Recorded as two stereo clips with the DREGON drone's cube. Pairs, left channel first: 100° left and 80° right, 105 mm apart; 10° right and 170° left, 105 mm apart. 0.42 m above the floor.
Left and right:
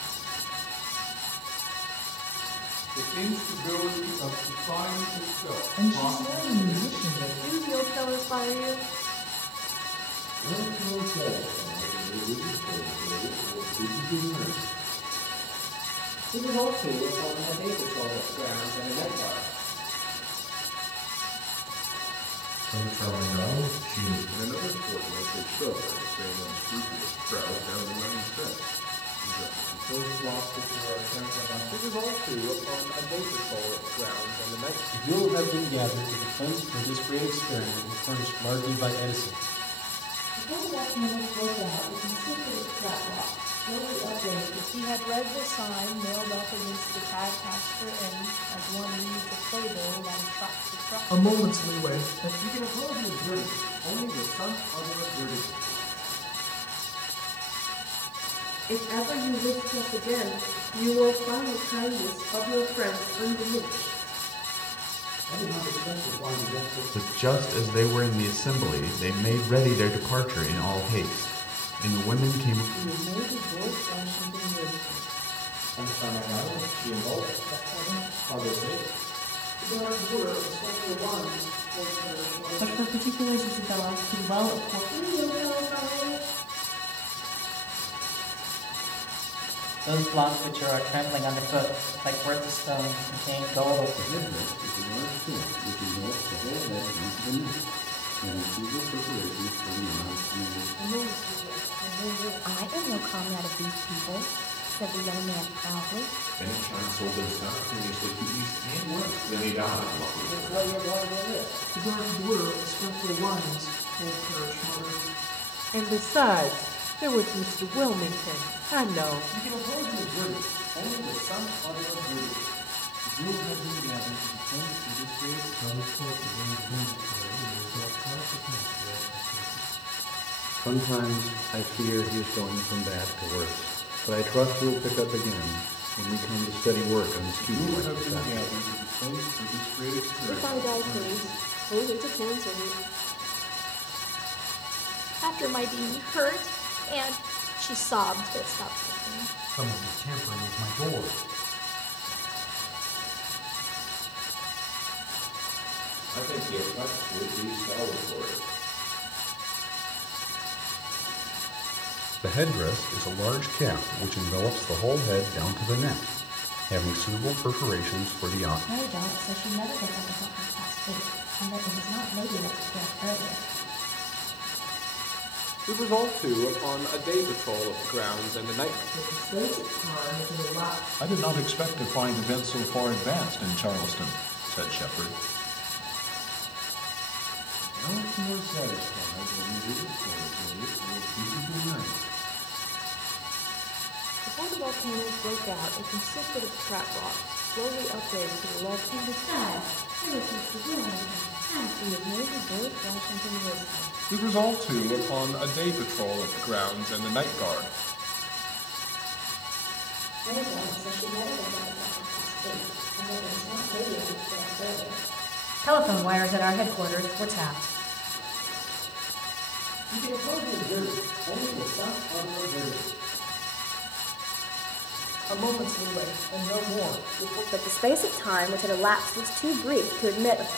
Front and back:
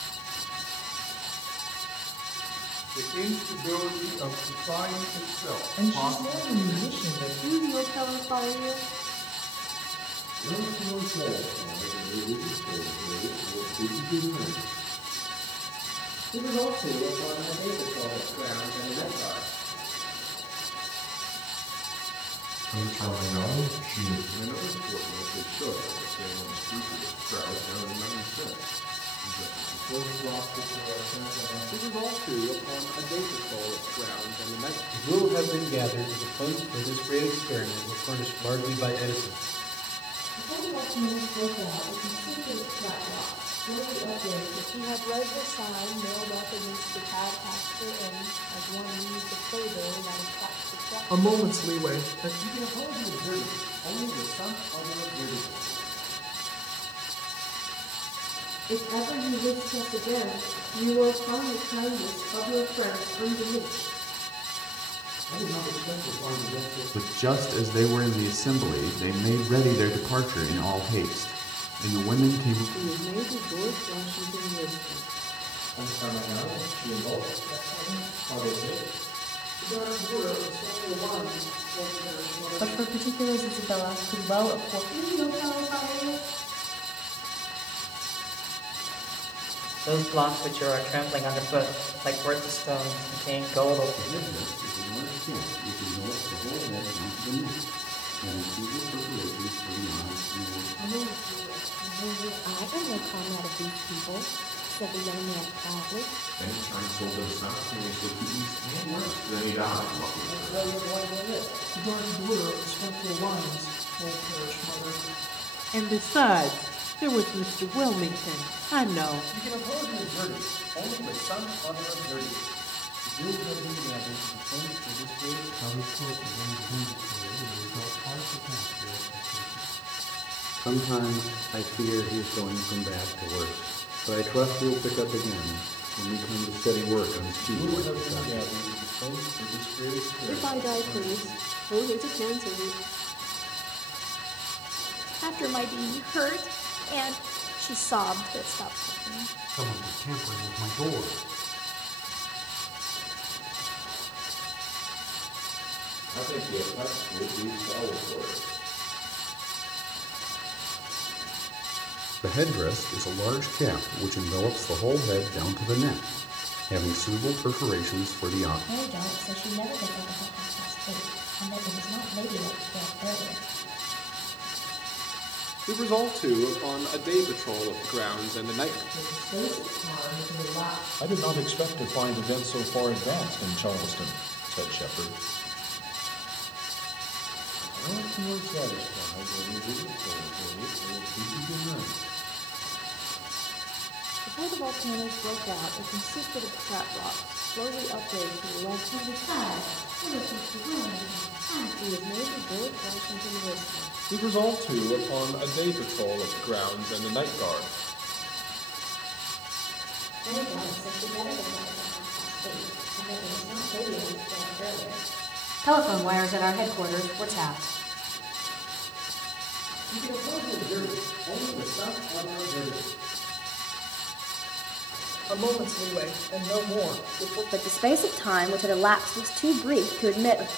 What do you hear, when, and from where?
3.0 s a man speaking: 40° left, 1.9 m; by 6.8 s 75° left, 4.5 m
5.8 s a woman speaking: 30° right, 2 m
7.4 s a woman speaking: 150° left, 1.0 m
10.4 s a man speaking: 20° right, 8 m
16.3 s a man speaking: 60° right, 6 m
22.7 s a man speaking: 105° right, 3.5 m
24.3 s a man speaking: 25° left, 4.5 m
29.9 s a man speaking: 10° right, 7 m
31.7 s a man speaking: 50° right, 1.4 m
34.9 s a man speaking: 60° left, 1.9 m
40.4 s a woman speaking: 15° right, 7 m
44.7 s a woman speaking: 15° left, 1.9 m
51.1 s a woman speaking: 110° left, 1.4 m
52.4 s a man speaking: 25° left, 3.5 m
58.7 s a woman speaking: 10° left, 5.5 m
65.3 s a man speaking: 30° right, 6.5 m
66.9 s a man speaking: 170° left, 1.2 m
72.7 s a woman speaking: 100° right, 1.4 m
75.8 s a man speaking: 45° right, 9.5 m
79.6 s a woman speaking: 85° right, 10 m
82.6 s a woman speaking: 80° right, 2.0 m
84.9 s a woman speaking: 105° right, 4 m
89.9 s a man speaking: 95° right, 2 m
94.0 s a man speaking: 40° left, 3 m
100.8 s a woman speaking: 55° right, 5 m
102.5 s a woman speaking: 10° right, 1.5 m
106.4 s a man speaking: 55° right, 8 m
110.2 s a man speaking: 15° right, 7 m
111.8 s a woman speaking: 25° right, 3.5 m
115.7 s a woman speaking: 75° right, 0.9 m
119.3 s a man speaking: 80° right, 3 m
123.0 s a man speaking: 30° left, 2 m
125.6 s a man speaking: 70° left, 3.5 m
130.7 s a man speaking: 25° left, 1.2 m
137.4 s a man speaking: 30° left, 2.5 m
140.3 s a woman speaking: 70° left, 1.1 m
145.2 s a woman speaking: 25° left, 0.9 m
149.5 s a man speaking: 130° right, 1.7 m
156.1 s a man speaking: 55° right, 9.5 m
162.2 s a man speaking: 145° right, 1.1 m
168.7 s a woman speaking: 10° right, 2.5 m
175.7 s a man speaking: 65° left, 1.0 m
178.9 s a woman speaking: 40° right, 3 m
181.0 s a man speaking: 20° left, 1.6 m
187.8 s a man speaking: 45° right, 2 m
194.3 s a woman speaking: straight ahead, 1.3 m
198.9 s a woman speaking: 65° right, 4.5 m
201.8 s a woman speaking: 60° right, 1.8 m
204.1 s a man speaking: 20° left, 1.5 m
210.2 s a woman speaking: 90° right, 9.5 m
215.6 s a woman speaking: 135° right, 1.6 m
219.9 s a man speaking: 75° right, 7.5 m
225.3 s a woman speaking: 70° left, 1.9 m
227.5 s a woman speaking: 120° right, 0.8 m